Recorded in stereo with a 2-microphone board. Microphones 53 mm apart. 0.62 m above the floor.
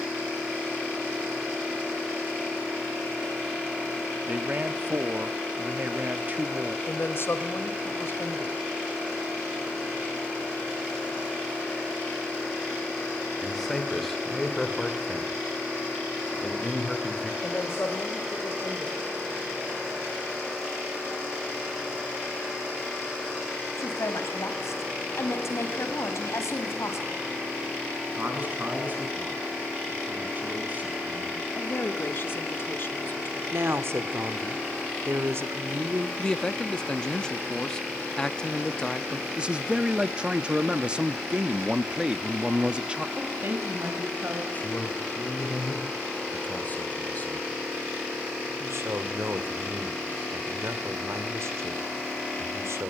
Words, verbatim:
They ran four, and then they ran two more. And then suddenly, what was going to do? And Cyprus made their heart faint. And in her country. And then suddenly, what was going to do? She was very much relaxed and meant to make her apology as soon as possible. God was pious with God. A very gracious invitation was returned. Now, said Gandhi, there is a communion. The effect of this tangential force acting on the diaphragm. This is very like trying to remember some game one played when one was a child. Thank you, my good fellow. You shall know the meaning of the never mindless joy, and you shall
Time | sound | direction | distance
4.3 | a man speaking | 40° right (ahead or behind) | 0.8 m
6.9 | a woman speaking | 55° left (ahead or behind) | 2.5 m
13.4 | a man speaking | 5° left (ahead or behind) | 3 m
17.4 | a woman speaking | 65° left (ahead or behind) | 2.5 m
23.8 | a woman speaking | 70° left (ahead or behind) | 3.5 m
28.1 | a man speaking | 35° right (ahead or behind) | 6 m
31.6 | a woman speaking | 50° left (ahead or behind) | 1.7 m
33.5 | a woman speaking | 55° right (ahead or behind) | 1.5 m
36.2 | a man speaking | 15° left (ahead or behind) | 0.6 m
39.4 | a man speaking | 20° right (ahead or behind) | 0.6 m
43.2 | a woman speaking | 45° right (ahead or behind) | 4 m
44.5 | a man speaking | 40° left (ahead or behind) | 3.5 m
48.6 | a man speaking | 65° right (ahead or behind) | 2.5 m